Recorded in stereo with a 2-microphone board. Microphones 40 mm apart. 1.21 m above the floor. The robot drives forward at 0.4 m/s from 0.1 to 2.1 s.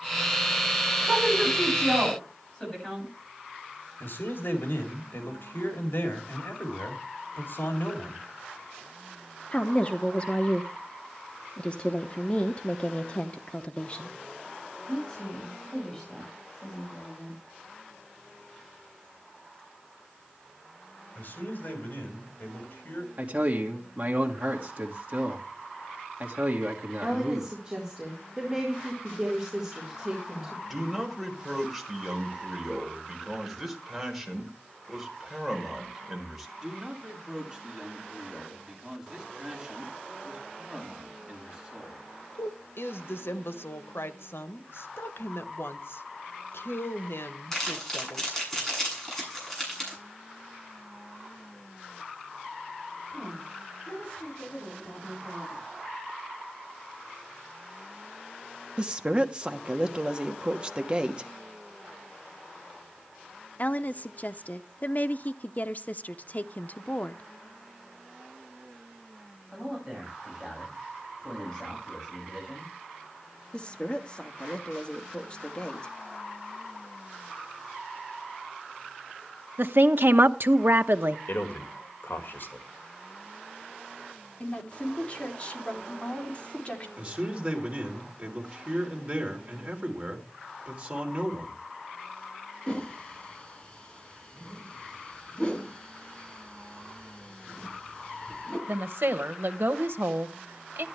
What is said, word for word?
Come in the Puccio, said the Count. As soon as they went in, they looked here and there and everywhere, but saw no one. How miserable was Wai Yu. It is too late for me to make any attempt at cultivation. Me too. I wish that, says Inglorian. As soon as they went in, they looked here. I tell you, my own heart stood still. I tell you, I could not Ellen move. Ellen suggested that maybe he could get her sister to take him to... Do not reproach the young Creole, because this passion was paramount in her... Do not reproach the young Creole, because this passion was paramount in her soul. Who is this imbecile? Cried some. Stop him at once. Kill him, said others. Hmm. Let us talk a little about my father. His spirit sank a little as he approached the gate. Ellen had suggested that maybe he could get her sister to take him to board. Hello up there, he shouted, pulling himself to a sitting position. His spirit sank a little as he approached the gate. The thing came up too rapidly. It opened, cautiously. In that simple church, she brought them all into subjection. As soon as they went in, they looked here and there and everywhere, but saw no one. Then the sailor let go his hold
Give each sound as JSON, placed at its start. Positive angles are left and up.
{"t": 1.1, "sound": "a woman speaking", "side_deg": 15, "distance_m": 8.0}
{"t": 4.0, "sound": "a man speaking", "side_deg": 60, "distance_m": 3.0}
{"t": 9.5, "sound": "a woman speaking", "side_deg": 30, "distance_m": 1.1}
{"t": 14.9, "sound": "a woman speaking", "side_deg": 15, "distance_m": 6.0}
{"t": 21.1, "sound": "a man speaking", "side_deg": 45, "distance_m": 5.5}
{"t": 23.2, "sound": "a man speaking", "side_deg": -40, "distance_m": 2.0}
{"t": 27.0, "sound": "a woman speaking", "side_deg": -15, "distance_m": 4.5}
{"t": 30.6, "sound": "a man speaking", "side_deg": -5, "distance_m": 4.0}
{"t": 36.6, "sound": "a man speaking", "side_deg": -15, "distance_m": 8.0}
{"t": 42.4, "sound": "a woman speaking", "side_deg": 75, "distance_m": 1.0}
{"t": 47.5, "sound": "crumpling", "side_deg": 5, "distance_m": 8.0}
{"t": 53.1, "sound": "a woman speaking", "side_deg": 35, "distance_m": 8.5}
{"t": 58.8, "sound": "a woman speaking", "side_deg": -25, "distance_m": 1.2}
{"t": 63.6, "sound": "a woman speaking", "side_deg": 45, "distance_m": 0.7}
{"t": 69.5, "sound": "a man speaking", "side_deg": 10, "distance_m": 6.5}
{"t": 73.5, "sound": "a woman speaking", "side_deg": 25, "distance_m": 1.7}
{"t": 79.6, "sound": "a woman speaking", "side_deg": -60, "distance_m": 0.9}
{"t": 81.3, "sound": "a man speaking", "side_deg": 60, "distance_m": 1.9}
{"t": 84.4, "sound": "a woman speaking", "side_deg": 30, "distance_m": 3.5}
{"t": 87.0, "sound": "a man speaking", "side_deg": -30, "distance_m": 3.5}
{"t": 92.7, "sound": "a whoosh", "side_deg": 25, "distance_m": 3.5}
{"t": 98.7, "sound": "a woman speaking", "side_deg": -65, "distance_m": 1.1}